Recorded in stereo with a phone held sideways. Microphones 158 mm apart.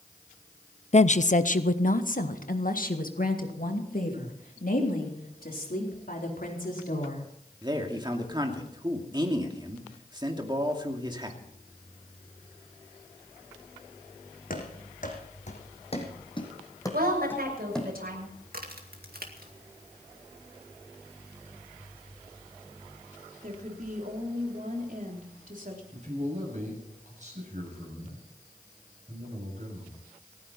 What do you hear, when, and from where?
0.9 s a woman speaking: 45° left (ahead or behind), 0.6 m; by 7.2 s 65° left (ahead or behind), 5 m
7.6 s a man speaking: 30° right (ahead or behind), 2.5 m
14.5 s running footsteps: 60° left (ahead or behind), 3.5 m; by 17.9 s centre (ahead or behind), 3 m
16.9 s a woman speaking: 70° right (ahead or behind), 6.5 m
18.5 s a crack: 75° right (ahead or behind), 2 m
23.4 s a woman speaking: 60° right (ahead or behind), 3.5 m
25.9 s a man speaking: 50° right (ahead or behind), 7.5 m